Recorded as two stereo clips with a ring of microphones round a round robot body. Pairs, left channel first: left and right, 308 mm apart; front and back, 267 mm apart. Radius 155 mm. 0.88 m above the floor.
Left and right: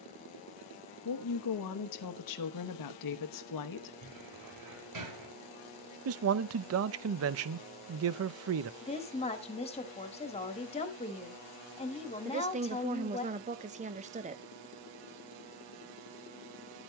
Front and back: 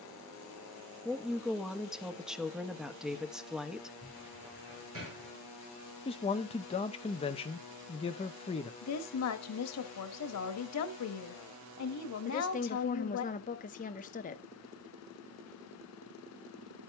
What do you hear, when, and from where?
1.1 s a woman speaking: 90° left, 1.0 m
4.0 s a cupboard door: 125° right, 3.5 m
6.0 s a man speaking: 65° right, 0.6 m
8.8 s a woman speaking: 20° left, 1.5 m
12.2 s a woman speaking: 40° right, 0.8 m